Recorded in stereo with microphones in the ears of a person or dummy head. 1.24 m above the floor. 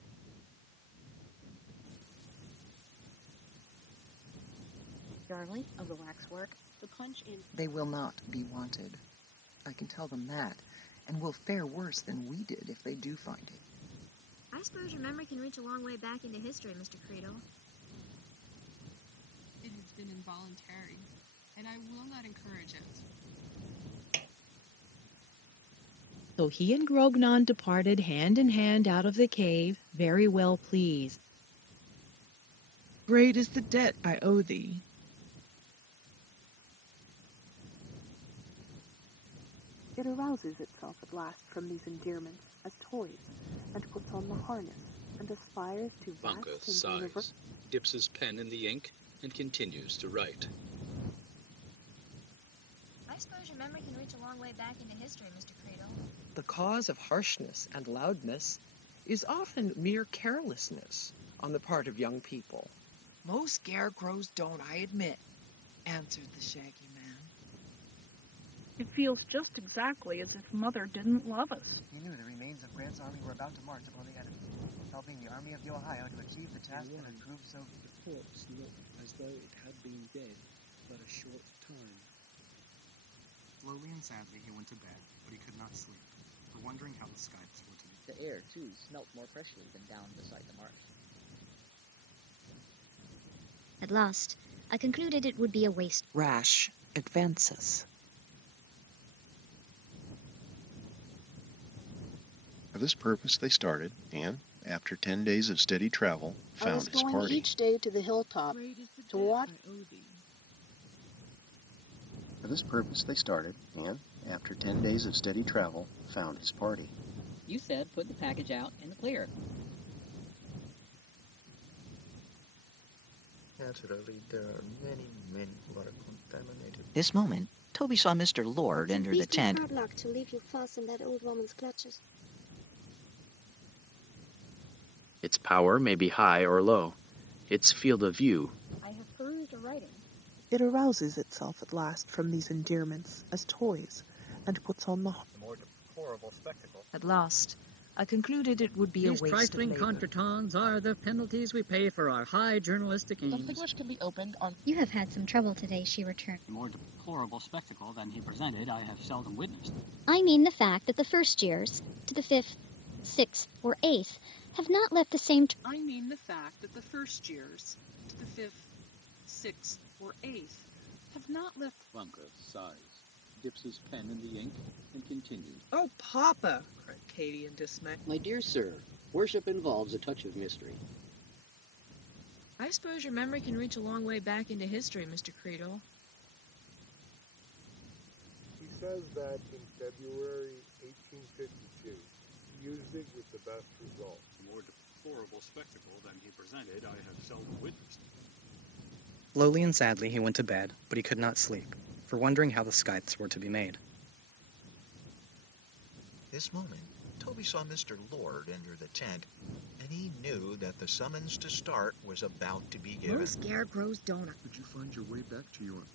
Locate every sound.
5.3 s a woman speaking: 15° right (ahead or behind); by 7.4 s 40° left (ahead or behind)
7.5 s a woman speaking: 20° left (ahead or behind)
14.5 s a woman speaking: 65° left (ahead or behind)
19.6 s a woman speaking: 60° left (ahead or behind)
24.1 s a snare drum: 45° right (ahead or behind)
26.4 s a woman speaking: 40° left (ahead or behind)
33.1 s a woman speaking: 55° right (ahead or behind)
40.0 s a woman speaking: 15° left (ahead or behind)
46.2 s a man speaking: 60° right (ahead or behind)
53.1 s a woman speaking: 85° left
56.4 s a woman speaking: 50° left (ahead or behind)
63.2 s a woman speaking: 60° left (ahead or behind)
68.8 s a woman speaking: 15° right (ahead or behind)
71.9 s a man speaking: 20° left (ahead or behind)
76.7 s a man speaking: 75° right (ahead or behind)
83.6 s a man speaking: 55° right (ahead or behind)
88.1 s a man speaking: 20° right (ahead or behind)
93.8 s a woman speaking: 60° right (ahead or behind)
96.1 s a woman speaking: 45° right (ahead or behind)
102.7 s a man speaking: 5° right (ahead or behind)
106.6 s a woman speaking: 25° left (ahead or behind)
108.5 s a woman speaking: 30° left (ahead or behind)
112.4 s a man speaking: 25° left (ahead or behind)
117.5 s a man speaking: 35° left (ahead or behind)
123.6 s a man speaking: 85° left
127.0 s a man speaking: centre (ahead or behind)
128.8 s a woman speaking: 50° left (ahead or behind)
135.2 s a man speaking: 5° right (ahead or behind)
138.8 s a woman speaking: 30° left (ahead or behind)
140.5 s a woman speaking: 15° right (ahead or behind)
145.3 s a man speaking: 10° right (ahead or behind)
146.9 s a woman speaking: 75° left (ahead or behind)
149.0 s a man speaking: 55° right (ahead or behind)
153.3 s a woman speaking: 30° right (ahead or behind)
154.7 s a woman speaking: 50° right (ahead or behind)
156.5 s a man speaking: 30° left (ahead or behind)
160.1 s a woman speaking: 25° left (ahead or behind)
165.6 s a woman speaking: 65° left (ahead or behind)
171.9 s a man speaking: 25° right (ahead or behind)
175.7 s a woman speaking: 55° left (ahead or behind)
178.1 s a man speaking: 40° right (ahead or behind)
182.6 s a woman speaking: 55° left (ahead or behind)
188.6 s a man speaking: 20° right (ahead or behind)
194.4 s a man speaking: 70° left (ahead or behind)
199.3 s a man speaking: 40° right (ahead or behind)
206.3 s a man speaking: 75° left (ahead or behind)
213.1 s a woman speaking: 65° right (ahead or behind)
214.4 s a man speaking: 85° right